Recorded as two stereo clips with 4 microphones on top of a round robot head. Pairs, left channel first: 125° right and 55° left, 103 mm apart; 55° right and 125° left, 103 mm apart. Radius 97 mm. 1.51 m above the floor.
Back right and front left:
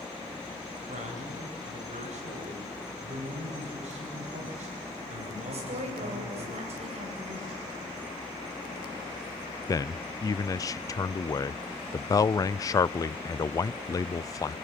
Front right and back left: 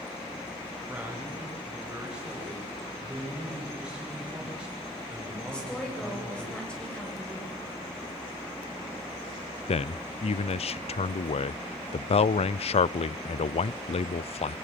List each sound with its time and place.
0.8 s a man speaking: 45° left, 10 m
5.5 s a woman speaking: 30° left, 9.5 m
9.7 s a man speaking: 70° right, 0.5 m